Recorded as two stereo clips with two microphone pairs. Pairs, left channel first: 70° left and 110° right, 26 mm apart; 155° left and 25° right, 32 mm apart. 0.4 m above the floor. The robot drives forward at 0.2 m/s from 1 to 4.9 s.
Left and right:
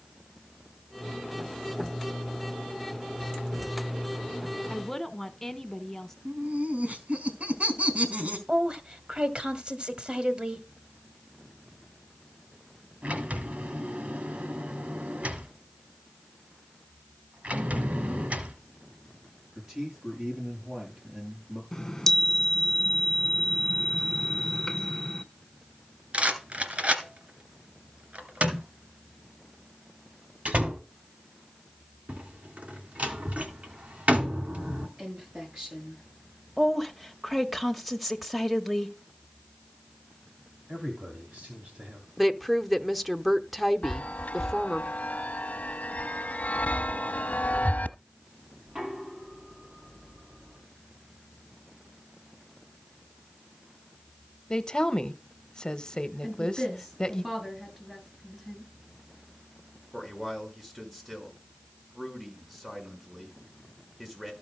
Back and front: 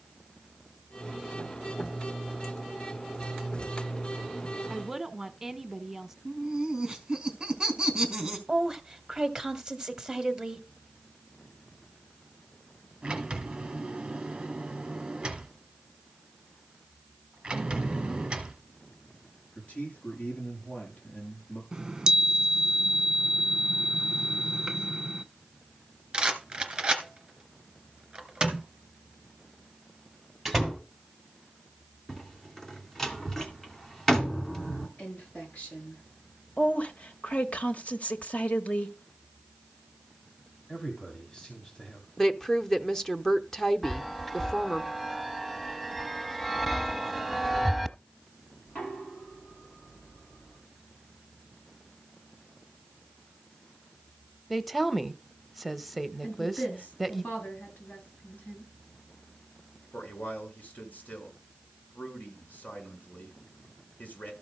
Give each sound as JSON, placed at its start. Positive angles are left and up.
{"t": 4.7, "sound": "a woman speaking", "azimuth_deg": 15, "distance_m": 1.1}
{"t": 6.2, "sound": "laughter", "azimuth_deg": -95, "distance_m": 3.5}
{"t": 8.5, "sound": "a woman speaking", "azimuth_deg": -95, "distance_m": 1.4}
{"t": 13.0, "sound": "a sliding door", "azimuth_deg": -90, "distance_m": 1.7}
{"t": 19.6, "sound": "a man speaking", "azimuth_deg": -165, "distance_m": 8.5}
{"t": 21.7, "sound": "a chime", "azimuth_deg": 20, "distance_m": 0.8}
{"t": 26.1, "sound": "a rattle", "azimuth_deg": -85, "distance_m": 2.5}
{"t": 30.4, "sound": "a door slam", "azimuth_deg": -115, "distance_m": 2.5}
{"t": 32.1, "sound": "a door slam", "azimuth_deg": -130, "distance_m": 2.5}
{"t": 35.0, "sound": "a woman speaking", "azimuth_deg": -165, "distance_m": 8.0}
{"t": 36.6, "sound": "a woman speaking", "azimuth_deg": 165, "distance_m": 1.3}
{"t": 40.7, "sound": "a man speaking", "azimuth_deg": -140, "distance_m": 2.5}
{"t": 42.2, "sound": "a woman speaking", "azimuth_deg": 170, "distance_m": 0.8}
{"t": 43.8, "sound": "a chime", "azimuth_deg": 70, "distance_m": 0.8}
{"t": 48.7, "sound": "knocking", "azimuth_deg": -165, "distance_m": 9.0}
{"t": 54.5, "sound": "a woman speaking", "azimuth_deg": 70, "distance_m": 0.9}
{"t": 56.2, "sound": "a woman speaking", "azimuth_deg": 175, "distance_m": 8.0}
{"t": 59.9, "sound": "a man speaking", "azimuth_deg": 175, "distance_m": 5.0}